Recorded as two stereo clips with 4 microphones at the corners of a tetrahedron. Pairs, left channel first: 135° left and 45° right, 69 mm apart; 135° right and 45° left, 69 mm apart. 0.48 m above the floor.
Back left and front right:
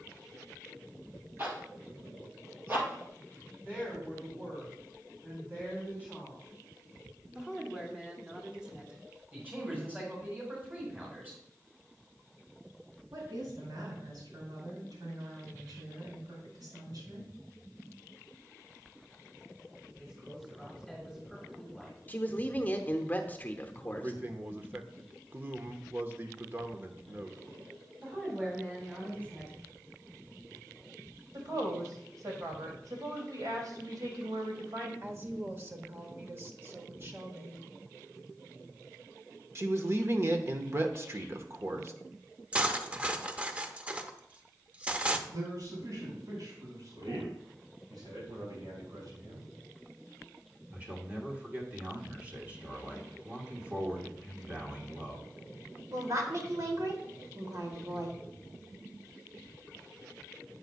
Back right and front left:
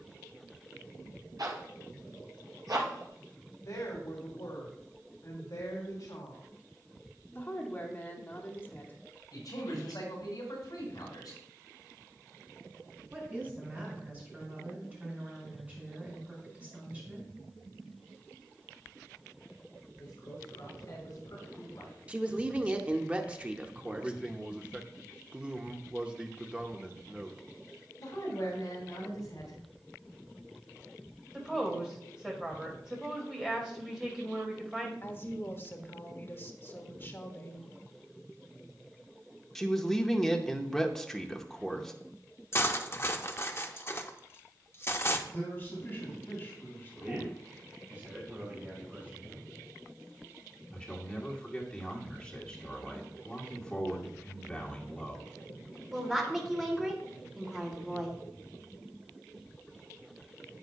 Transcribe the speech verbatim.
There were the word, and there the charm. The hardware man nodded his head. A Chambers Encyclopedia for three pounders. What is the matter? asked her mother, turning around in her chair in perfect astonishment. His close cropped head was perfectly white. She was leaving it in Brett Street, of course. Everything was affected. Gloom was the predominant note. The hardware man nodded his head. Suppose, said Robert, suppose we asked to be taken where we could find it. As you will, said Columnist, so it shall be. She was leaving it in Brett Street, of course. There is sufficient fish for the story, he said, rubbing out a question. I shall never forget the honor, said Starlight, walking forward and bowing low. Will that make you angry? Inquired the boy.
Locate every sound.
1.4 s a zipper: 15° left, 2 m
3.6 s a woman speaking: 110° right, 2.5 m
7.3 s a woman speaking: 110° right, 1.4 m
9.3 s a man speaking: 105° right, 5 m
13.1 s a woman speaking: 25° right, 4.5 m
20.0 s a man speaking: 130° right, 2.5 m
22.1 s a man speaking: 95° left, 0.9 m
23.9 s a man speaking: 20° right, 0.8 m
28.0 s a woman speaking: 105° right, 4 m
31.3 s a woman speaking: 40° right, 3 m
35.0 s a woman speaking: 85° right, 1.3 m
39.5 s a man speaking: 55° right, 0.9 m
42.5 s cutlery clinking: 105° right, 0.6 m
45.3 s a man speaking: 75° right, 3 m
47.0 s a man speaking: 25° right, 5 m
50.7 s a man speaking: 70° right, 1.4 m
55.9 s a woman speaking: 40° right, 1.7 m